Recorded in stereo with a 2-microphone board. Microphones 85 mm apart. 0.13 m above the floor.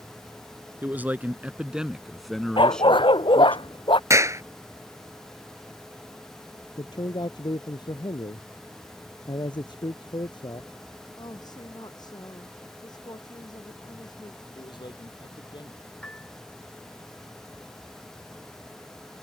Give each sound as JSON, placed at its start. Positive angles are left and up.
{"t": 0.8, "sound": "a man speaking", "side_deg": -20}
{"t": 2.6, "sound": "a dog barking", "side_deg": 80}
{"t": 4.1, "sound": "a clap", "side_deg": -35}
{"t": 6.8, "sound": "a man speaking", "side_deg": 65}
{"t": 11.2, "sound": "a woman speaking", "side_deg": 50}
{"t": 14.6, "sound": "a man speaking", "side_deg": 65}
{"t": 16.0, "sound": "a piano", "side_deg": 10}